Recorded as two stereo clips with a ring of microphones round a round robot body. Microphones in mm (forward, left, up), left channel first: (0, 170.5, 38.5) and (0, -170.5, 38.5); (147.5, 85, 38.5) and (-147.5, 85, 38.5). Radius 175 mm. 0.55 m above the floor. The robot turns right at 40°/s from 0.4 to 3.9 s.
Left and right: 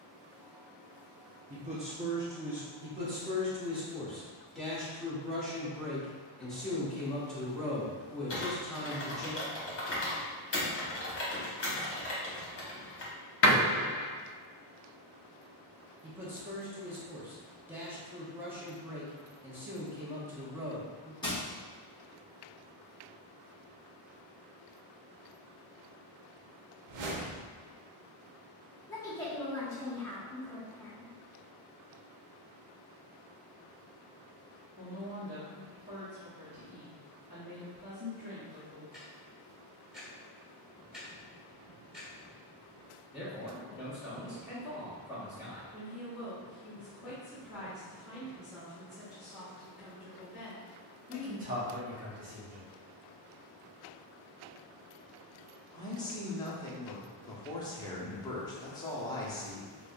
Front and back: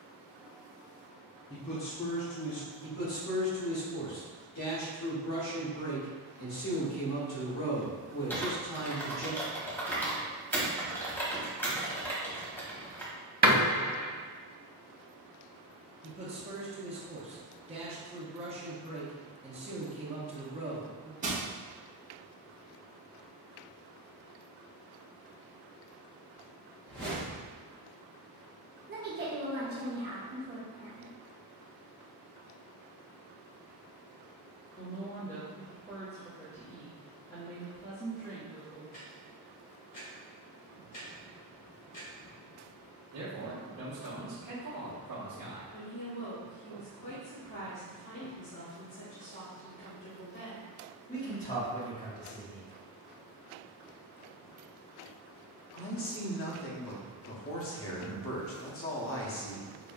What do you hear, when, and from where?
1.5 s a man speaking: 55° right, 0.6 m; by 2.7 s 5° right, 0.6 m
2.8 s a man speaking: 40° right, 1.5 m; by 9.3 s straight ahead, 1.5 m
8.3 s typing on a keyboard: 80° left, 1.2 m
13.4 s a door slam: 125° left, 1.0 m
16.0 s a man speaking: 165° right, 0.8 m
21.2 s crushing: 150° left, 1.1 m
26.9 s a whoosh: 80° right, 0.6 m
28.9 s a woman speaking: 160° left, 1.3 m
34.8 s a woman speaking: 55° right, 1.1 m
38.9 s ticking: straight ahead, 1.8 m
43.1 s a man speaking: 170° right, 1.0 m
45.7 s a woman speaking: straight ahead, 1.6 m
51.1 s a man speaking: 45° right, 1.4 m
55.7 s a man speaking: 15° left, 0.8 m